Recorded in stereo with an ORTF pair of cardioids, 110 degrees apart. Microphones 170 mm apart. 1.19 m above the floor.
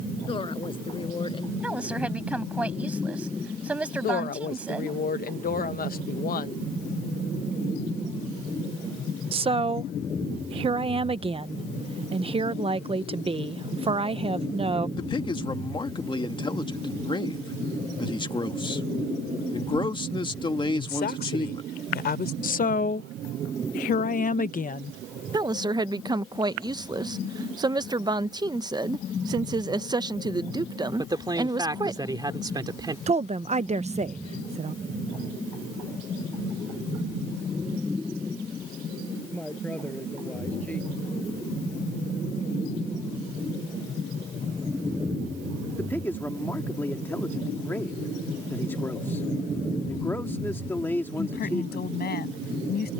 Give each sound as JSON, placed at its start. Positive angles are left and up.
{"t": 0.3, "sound": "a woman speaking", "azimuth_deg": 30}
{"t": 1.6, "sound": "a woman speaking", "azimuth_deg": -10}
{"t": 4.0, "sound": "a woman speaking", "azimuth_deg": 60}
{"t": 9.3, "sound": "a woman speaking", "azimuth_deg": -35}
{"t": 15.0, "sound": "a man speaking", "azimuth_deg": 30}
{"t": 20.8, "sound": "a woman speaking", "azimuth_deg": 70}
{"t": 22.4, "sound": "a woman speaking", "azimuth_deg": 55}
{"t": 25.3, "sound": "a woman speaking", "azimuth_deg": -25}
{"t": 31.0, "sound": "a man speaking", "azimuth_deg": -25}
{"t": 33.1, "sound": "a woman speaking", "azimuth_deg": -40}
{"t": 39.3, "sound": "a woman speaking", "azimuth_deg": 10}
{"t": 45.8, "sound": "a man speaking", "azimuth_deg": 15}
{"t": 51.2, "sound": "a woman speaking", "azimuth_deg": 70}